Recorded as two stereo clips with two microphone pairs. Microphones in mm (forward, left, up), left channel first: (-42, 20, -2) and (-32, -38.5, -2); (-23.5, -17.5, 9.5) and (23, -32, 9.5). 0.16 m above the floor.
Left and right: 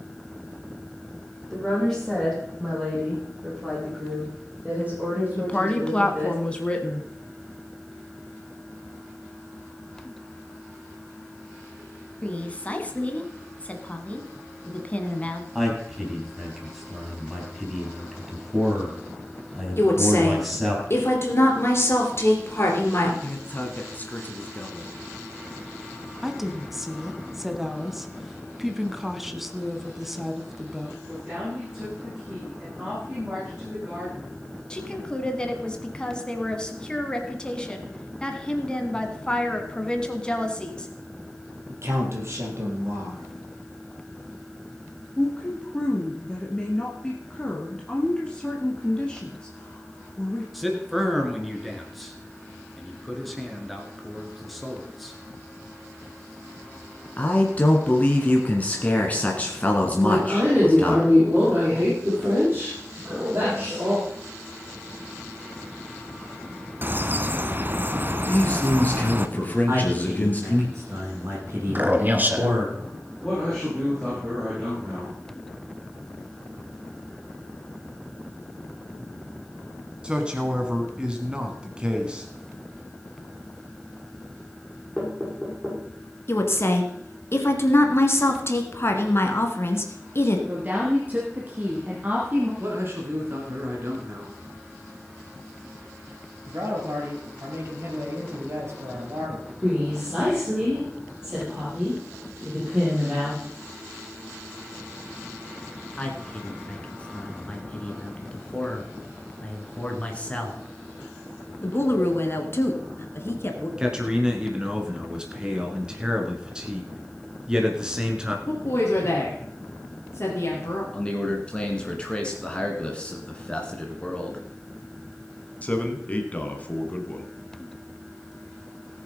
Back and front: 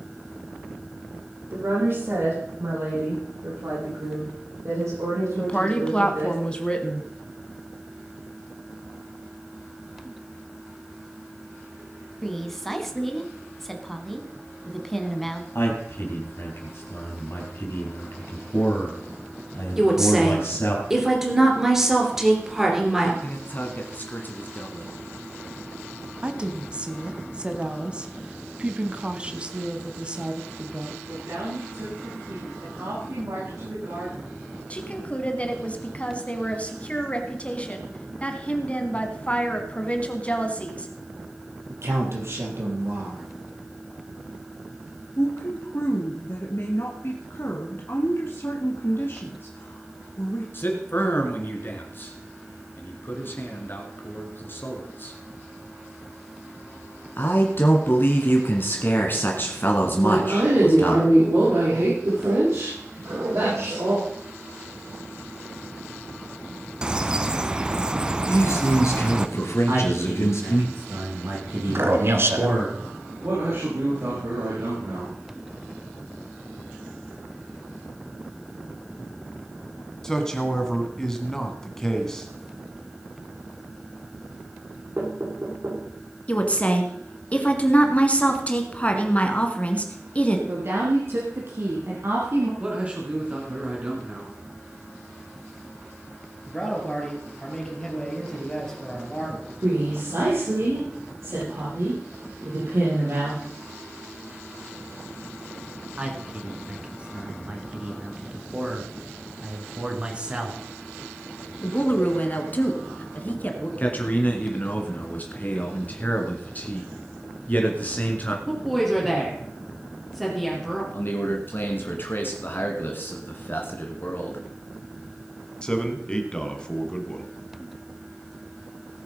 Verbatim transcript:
The runner said, my lady, replied the groom, that his orders were... The party platform was written. Precisely, said Polly, with a pin in her mouth. I pitied Frankenstein. My pity and horror. I you would say, myself. If I do not myself take part in my... I tug at the skirts of his velvet. I didn't see it, said Alice, peeping cautiously over the side of the boat. But down he took the key, and off he marched to the garden. She concluded that it was because they were of secure reputation, not hemmed in by the fire of provincial jealousies. Count of Chateau Noir. Who can prove that it may not be curbed under certain conditions? Sit firm when you dance. And he put his hand out towards the soles. I don't believe you can scare such fellows much. I didn't army one. I hate the French. Oh, that's all. These things count for Frenches against me. My pity and yes, horror. What I shall do without her, I don't know. Such, however, is not the case. You would say, if I do not myself take part in my offerings, it is... So down he took the key, and off he... What I shall do without her, I don't know. The bridal party are making headway into the beds for our barber. Precisely, said Poppy, with a pin in the mouth. I pity Frankenstein. My pity amounted to horror. I abhorred myself. The Boularou went out too, but he kept working. Katerina Ivanovna was pale and terribly fatigued. Yet at the same time... What boys are they? Said the Emperor. On the ordered planes were traced the hieroglyphs of the faceted world. Seven, eight dollar for a good one.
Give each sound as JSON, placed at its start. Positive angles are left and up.
{"t": 1.5, "sound": "a woman speaking", "azimuth_deg": 10, "distance_m": 7.0}
{"t": 5.4, "sound": "a woman speaking", "azimuth_deg": 135, "distance_m": 1.2}
{"t": 12.2, "sound": "a woman speaking", "azimuth_deg": 85, "distance_m": 1.4}
{"t": 15.6, "sound": "a man speaking", "azimuth_deg": -170, "distance_m": 4.0}
{"t": 19.8, "sound": "a woman speaking", "azimuth_deg": 60, "distance_m": 3.5}
{"t": 23.2, "sound": "a man speaking", "azimuth_deg": 140, "distance_m": 1.4}
{"t": 26.2, "sound": "a woman speaking", "azimuth_deg": -5, "distance_m": 1.1}
{"t": 31.1, "sound": "a woman speaking", "azimuth_deg": -5, "distance_m": 9.5}
{"t": 34.7, "sound": "a woman speaking", "azimuth_deg": 155, "distance_m": 1.6}
{"t": 41.7, "sound": "a man speaking", "azimuth_deg": -45, "distance_m": 4.5}
{"t": 45.2, "sound": "a woman speaking", "azimuth_deg": 170, "distance_m": 1.5}
{"t": 50.5, "sound": "a man speaking", "azimuth_deg": -170, "distance_m": 2.5}
{"t": 57.2, "sound": "a man speaking", "azimuth_deg": 155, "distance_m": 1.6}
{"t": 60.0, "sound": "a woman speaking", "azimuth_deg": -30, "distance_m": 6.5}
{"t": 63.0, "sound": "a man speaking", "azimuth_deg": -20, "distance_m": 7.5}
{"t": 66.8, "sound": "a bird", "azimuth_deg": -80, "distance_m": 0.8}
{"t": 68.3, "sound": "a man speaking", "azimuth_deg": 160, "distance_m": 3.0}
{"t": 69.7, "sound": "a man speaking", "azimuth_deg": -40, "distance_m": 6.0}
{"t": 71.7, "sound": "a man speaking", "azimuth_deg": -35, "distance_m": 1.7}
{"t": 73.2, "sound": "a man speaking", "azimuth_deg": 10, "distance_m": 7.5}
{"t": 80.0, "sound": "a man speaking", "azimuth_deg": -130, "distance_m": 1.4}
{"t": 85.0, "sound": "knocking", "azimuth_deg": 15, "distance_m": 6.0}
{"t": 86.3, "sound": "a woman speaking", "azimuth_deg": 110, "distance_m": 1.8}
{"t": 90.5, "sound": "a woman speaking", "azimuth_deg": -30, "distance_m": 2.0}
{"t": 92.6, "sound": "a man speaking", "azimuth_deg": -70, "distance_m": 2.0}
{"t": 96.5, "sound": "a man speaking", "azimuth_deg": -120, "distance_m": 4.0}
{"t": 99.6, "sound": "a woman speaking", "azimuth_deg": -5, "distance_m": 5.5}
{"t": 106.0, "sound": "a man speaking", "azimuth_deg": 40, "distance_m": 2.0}
{"t": 111.6, "sound": "a woman speaking", "azimuth_deg": 125, "distance_m": 1.7}
{"t": 113.8, "sound": "a man speaking", "azimuth_deg": -150, "distance_m": 1.5}
{"t": 118.5, "sound": "a woman speaking", "azimuth_deg": 70, "distance_m": 2.5}
{"t": 120.9, "sound": "a man speaking", "azimuth_deg": 165, "distance_m": 1.7}
{"t": 125.6, "sound": "a man speaking", "azimuth_deg": 120, "distance_m": 1.5}